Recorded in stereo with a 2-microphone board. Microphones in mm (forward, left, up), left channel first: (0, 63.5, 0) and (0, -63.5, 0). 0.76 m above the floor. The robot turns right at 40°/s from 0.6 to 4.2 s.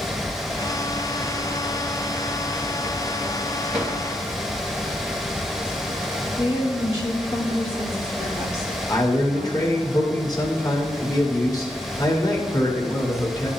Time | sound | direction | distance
3.7 | a drawer | centre (ahead or behind) | 2.5 m
6.4 | a woman speaking | 55° left (ahead or behind) | 2.5 m
8.9 | a man speaking | 30° left (ahead or behind) | 2 m